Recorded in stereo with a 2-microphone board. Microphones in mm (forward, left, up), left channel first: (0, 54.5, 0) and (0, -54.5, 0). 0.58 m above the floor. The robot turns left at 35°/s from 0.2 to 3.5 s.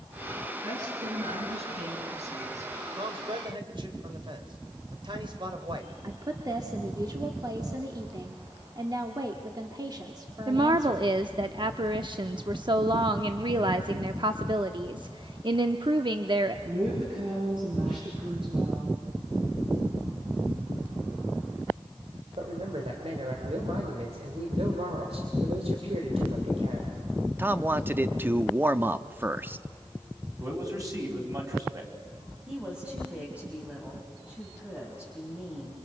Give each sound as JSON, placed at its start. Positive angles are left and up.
{"t": 0.6, "sound": "a woman speaking", "azimuth_deg": -35, "distance_m": 6.5}
{"t": 3.0, "sound": "a man speaking", "side_deg": -60, "distance_m": 2.5}
{"t": 6.0, "sound": "a woman speaking", "side_deg": -35, "distance_m": 1.5}
{"t": 10.5, "sound": "a woman speaking", "side_deg": -45, "distance_m": 0.7}
{"t": 16.6, "sound": "a woman speaking", "side_deg": -55, "distance_m": 8.0}
{"t": 22.4, "sound": "a man speaking", "side_deg": -65, "distance_m": 2.5}
{"t": 27.4, "sound": "a man speaking", "side_deg": -20, "distance_m": 0.6}
{"t": 30.4, "sound": "a man speaking", "side_deg": -30, "distance_m": 4.5}
{"t": 32.5, "sound": "a woman speaking", "side_deg": -10, "distance_m": 3.5}